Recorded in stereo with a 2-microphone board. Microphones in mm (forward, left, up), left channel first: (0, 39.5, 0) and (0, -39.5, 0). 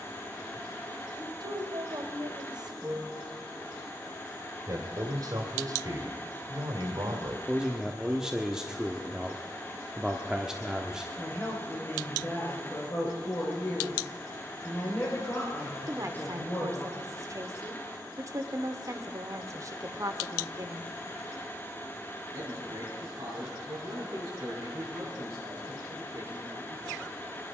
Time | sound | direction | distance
1.1 | a woman speaking | 65° right (ahead or behind) | 2 m
2.8 | a piano | 5° left (ahead or behind) | 4.5 m
4.7 | a man speaking | 50° right (ahead or behind) | 2 m
7.5 | a man speaking | 10° right (ahead or behind) | 1.1 m
11.2 | a woman speaking | 30° left (ahead or behind) | 3 m
15.9 | a woman speaking | 45° right (ahead or behind) | 1.3 m
22.3 | a man speaking | 35° right (ahead or behind) | 6.5 m